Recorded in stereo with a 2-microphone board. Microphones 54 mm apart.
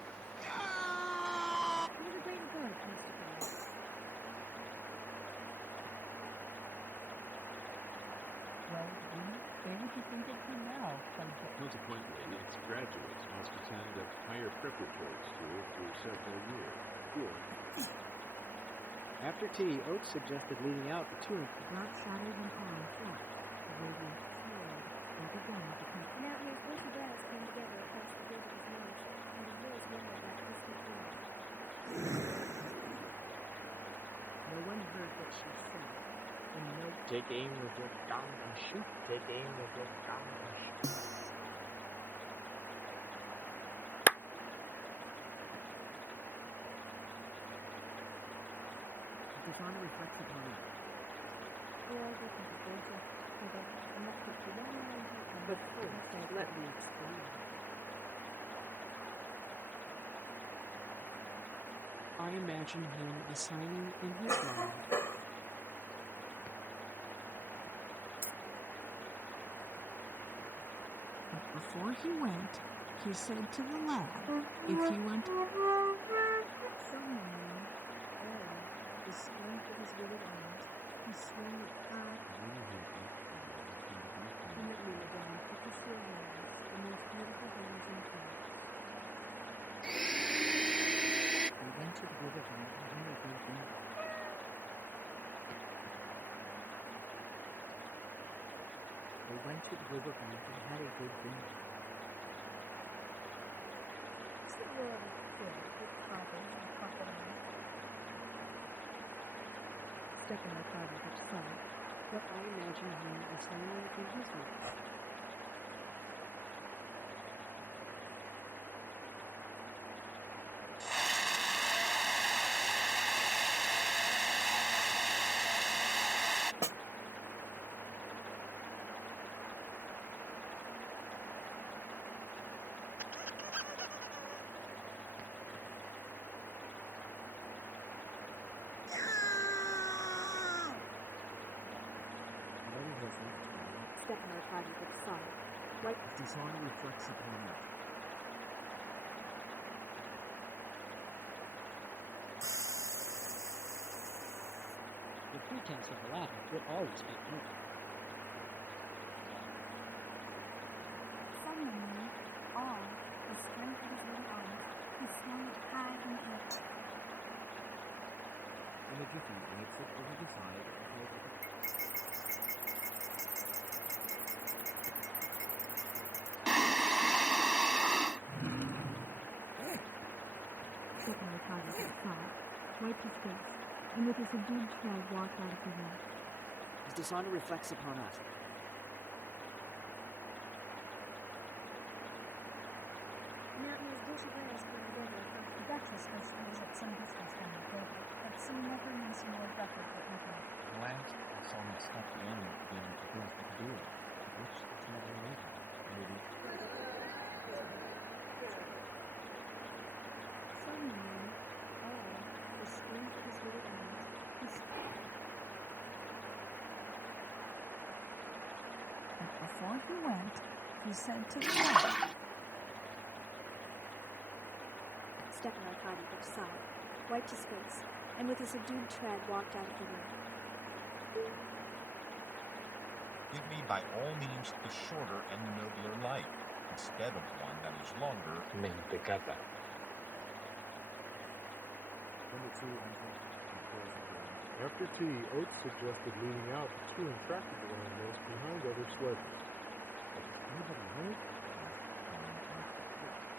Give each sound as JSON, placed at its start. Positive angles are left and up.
{"t": 0.4, "sound": "a scream", "side_deg": 15}
{"t": 2.0, "sound": "a woman speaking", "side_deg": -35}
{"t": 3.4, "sound": "cutlery clinking", "side_deg": 70}
{"t": 8.7, "sound": "a woman speaking", "side_deg": -30}
{"t": 11.6, "sound": "a man speaking", "side_deg": 20}
{"t": 17.5, "sound": "a sneeze", "side_deg": -65}
{"t": 19.2, "sound": "a man speaking", "side_deg": 20}
{"t": 21.6, "sound": "a woman speaking", "side_deg": -65}
{"t": 26.1, "sound": "a woman speaking", "side_deg": 35}
{"t": 31.9, "sound": "a whoosh", "side_deg": -65}
{"t": 34.5, "sound": "a woman speaking", "side_deg": 15}
{"t": 37.1, "sound": "a man speaking", "side_deg": -20}
{"t": 39.0, "sound": "a man speaking", "side_deg": 35}
{"t": 40.8, "sound": "a guitar", "side_deg": -65}
{"t": 44.1, "sound": "a clap", "side_deg": 30}
{"t": 49.4, "sound": "a man speaking", "side_deg": -25}
{"t": 51.9, "sound": "a woman speaking", "side_deg": -80}
{"t": 55.5, "sound": "a woman speaking", "side_deg": -35}
{"t": 62.2, "sound": "a woman speaking", "side_deg": -10}
{"t": 64.3, "sound": "a cough", "side_deg": 55}
{"t": 68.2, "sound": "keys jangling", "side_deg": -45}
{"t": 71.3, "sound": "a woman speaking", "side_deg": 0}
{"t": 74.3, "sound": "a flute", "side_deg": -75}
{"t": 76.8, "sound": "a woman speaking", "side_deg": 80}
{"t": 82.3, "sound": "a man speaking", "side_deg": 55}
{"t": 84.5, "sound": "a woman speaking", "side_deg": 45}
{"t": 89.8, "sound": "a blender", "side_deg": -20}
{"t": 91.6, "sound": "a woman speaking", "side_deg": 10}
{"t": 94.0, "sound": "a cat meowing", "side_deg": 25}
{"t": 99.3, "sound": "a woman speaking", "side_deg": -35}
{"t": 104.4, "sound": "a woman speaking", "side_deg": -60}
{"t": 110.2, "sound": "a woman speaking", "side_deg": 20}
{"t": 112.3, "sound": "a woman speaking", "side_deg": -20}
{"t": 114.6, "sound": "a whoosh", "side_deg": -55}
{"t": 120.8, "sound": "a scream", "side_deg": -10}
{"t": 126.6, "sound": "a snare drum", "side_deg": -70}
{"t": 133.0, "sound": "a squeak", "side_deg": -30}
{"t": 138.9, "sound": "a scream", "side_deg": 80}
{"t": 142.7, "sound": "a man speaking", "side_deg": -55}
{"t": 144.0, "sound": "a woman speaking", "side_deg": 40}
{"t": 146.1, "sound": "a man speaking", "side_deg": -80}
{"t": 152.4, "sound": "a hiss", "side_deg": -80}
{"t": 155.3, "sound": "a man speaking", "side_deg": 15}
{"t": 161.3, "sound": "a woman speaking", "side_deg": 40}
{"t": 166.5, "sound": "hammering", "side_deg": 60}
{"t": 168.9, "sound": "a man speaking", "side_deg": -45}
{"t": 171.4, "sound": "cutlery clinking", "side_deg": -70}
{"t": 176.5, "sound": "breathing", "side_deg": -15}
{"t": 178.3, "sound": "a drawer", "side_deg": 40}
{"t": 179.6, "sound": "a zipper", "side_deg": -45}
{"t": 180.9, "sound": "a woman speaking", "side_deg": -25}
{"t": 186.9, "sound": "a man speaking", "side_deg": 5}
{"t": 193.6, "sound": "a woman speaking", "side_deg": -65}
{"t": 195.6, "sound": "a woman speaking", "side_deg": 70}
{"t": 200.6, "sound": "a man speaking", "side_deg": -15}
{"t": 202.1, "sound": "a man speaking", "side_deg": 0}
{"t": 206.3, "sound": "laughter", "side_deg": -75}
{"t": 210.6, "sound": "a woman speaking", "side_deg": 85}
{"t": 214.7, "sound": "whispering", "side_deg": -40}
{"t": 219.2, "sound": "a woman speaking", "side_deg": 65}
{"t": 221.4, "sound": "a splash", "side_deg": 15}
{"t": 225.3, "sound": "a woman speaking", "side_deg": 0}
{"t": 231.2, "sound": "a cowbell", "side_deg": -45}
{"t": 233.3, "sound": "a man speaking", "side_deg": 5}
{"t": 238.5, "sound": "a man speaking", "side_deg": 15}
{"t": 242.3, "sound": "a man speaking", "side_deg": 50}
{"t": 244.6, "sound": "a man speaking", "side_deg": 30}
{"t": 250.5, "sound": "a man speaking", "side_deg": -70}